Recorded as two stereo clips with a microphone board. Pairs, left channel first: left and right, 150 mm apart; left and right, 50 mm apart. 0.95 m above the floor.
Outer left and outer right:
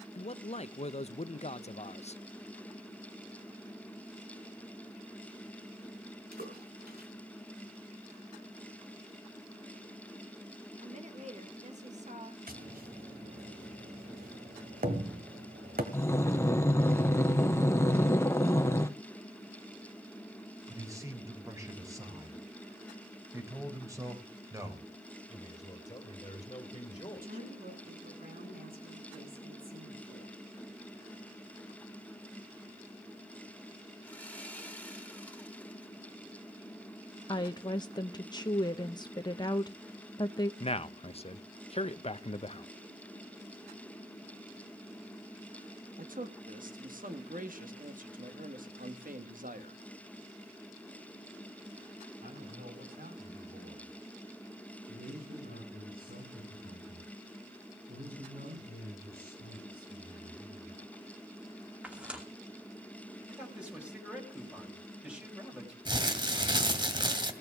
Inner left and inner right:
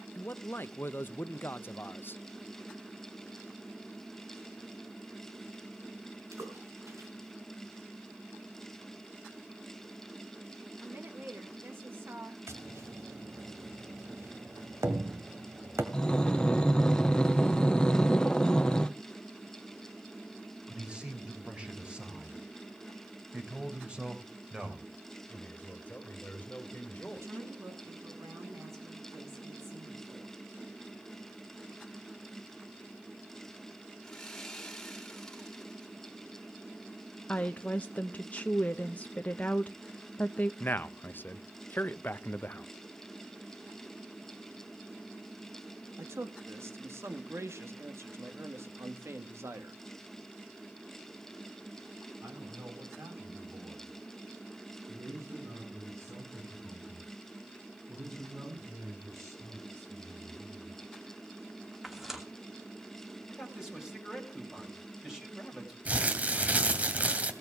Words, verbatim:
What like were those wooden gods of ours? I advised them to chew it and spit it out, but they... Now, I said, carry it back into the house. I took this to be some gracious answer to my earnest and unfeigned desire. I don't know what's happening, boy. It is the love of self-identity. It is the love of the science of the I thought this was cigarette coupon to shoot rabbits.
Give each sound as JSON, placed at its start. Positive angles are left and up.
{"t": 0.1, "sound": "a man speaking", "side_deg": 45, "distance_m": 0.5}
{"t": 6.3, "sound": "a splash", "side_deg": -85, "distance_m": 5.0}
{"t": 10.8, "sound": "a woman speaking", "side_deg": -50, "distance_m": 1.3}
{"t": 12.5, "sound": "tapping", "side_deg": -75, "distance_m": 1.8}
{"t": 15.9, "sound": "breathing", "side_deg": 15, "distance_m": 0.7}
{"t": 20.7, "sound": "a man speaking", "side_deg": -20, "distance_m": 3.5}
{"t": 25.3, "sound": "a man speaking", "side_deg": 25, "distance_m": 3.0}
{"t": 27.1, "sound": "a woman speaking", "side_deg": -70, "distance_m": 8.5}
{"t": 34.0, "sound": "sawing", "side_deg": 10, "distance_m": 1.8}
{"t": 37.3, "sound": "a woman speaking", "side_deg": 30, "distance_m": 0.7}
{"t": 40.6, "sound": "a man speaking", "side_deg": 40, "distance_m": 0.6}
{"t": 46.0, "sound": "a man speaking", "side_deg": -65, "distance_m": 1.4}
{"t": 52.2, "sound": "a man speaking", "side_deg": -85, "distance_m": 5.5}
{"t": 54.9, "sound": "a man speaking", "side_deg": -85, "distance_m": 8.0}
{"t": 61.8, "sound": "tearing paper", "side_deg": -5, "distance_m": 2.5}
{"t": 63.3, "sound": "a man speaking", "side_deg": -10, "distance_m": 4.5}
{"t": 65.8, "sound": "crumpling", "side_deg": -30, "distance_m": 1.8}